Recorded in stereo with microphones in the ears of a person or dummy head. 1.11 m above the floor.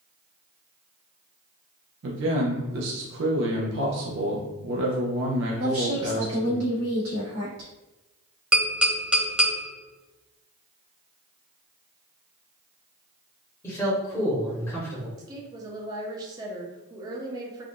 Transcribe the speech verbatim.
Again, this is clearly impossible, whatever one may Love hold shapes as like a to... windy reed your heart. He felt cool and comfortable. Skeet was a little Irish setter who early made a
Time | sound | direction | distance
2.0 | a man speaking | 65° right (ahead or behind) | 0.6 m
5.6 | a woman speaking | 85° right | 1.7 m
8.5 | tapping | 10° right (ahead or behind) | 1.0 m
13.6 | a man speaking | 10° left (ahead or behind) | 1.0 m
15.2 | a woman speaking | 20° right (ahead or behind) | 0.7 m